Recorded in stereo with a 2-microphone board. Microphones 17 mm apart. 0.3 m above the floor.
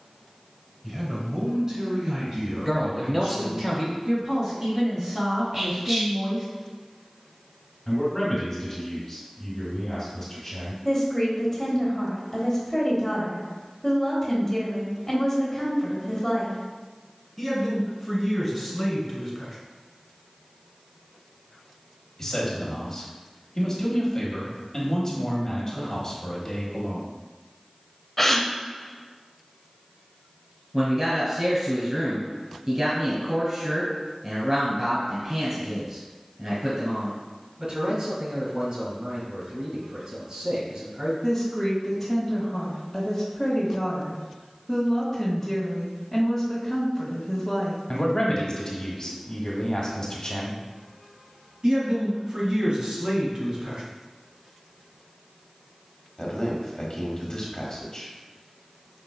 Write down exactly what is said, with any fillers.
He had a momentary idea of Garland of writing Nelson some. County. Your pulse, even in soft, your skin moist. And what remedies did he use? Eagerly asked Mister Chang. This grieved the tender heart of his pretty daughter, who loved him dearly and was the comfort of his life. He had been for years a slave to his passion. He said to the mouse, "You must do me a favor and once more manage the house for a day alone." When we got upstairs to his room, he got me a coarse shirt and a roundabout and pants of his, and I put them on. But to write something out of one's own mind worth reading for its own sake is imperative. This grieved the tender heart of his pretty daughter, who loved him dearly and was the comfort of his life. And what remedies did he use? Eagerly asked Mister Chang. He had been for years a slave to his passion. At length I came to this passage.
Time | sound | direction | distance
0.8 | a man speaking | 10° right (ahead or behind) | 1.1 m
2.6 | a man speaking | 15° right (ahead or behind) | 0.9 m
4.0 | a woman speaking | 45° right (ahead or behind) | 1.9 m
5.5 | whispering | 30° right (ahead or behind) | 1.0 m
7.8 | a man speaking | 20° left (ahead or behind) | 1.8 m
10.8 | a woman speaking | 20° left (ahead or behind) | 1.4 m
17.4 | a man speaking | 10° right (ahead or behind) | 1.4 m
22.2 | a man speaking | 30° left (ahead or behind) | 1.2 m
28.2 | a gasp | 15° left (ahead or behind) | 0.5 m
30.7 | a man speaking | 30° right (ahead or behind) | 1.4 m
37.6 | a man speaking | 60° right (ahead or behind) | 1.9 m
41.2 | a woman speaking | 10° left (ahead or behind) | 1.1 m
47.9 | a man speaking | 40° left (ahead or behind) | 1.2 m
51.6 | a man speaking | 60° right (ahead or behind) | 2.0 m
56.2 | a man speaking | 40° left (ahead or behind) | 1.2 m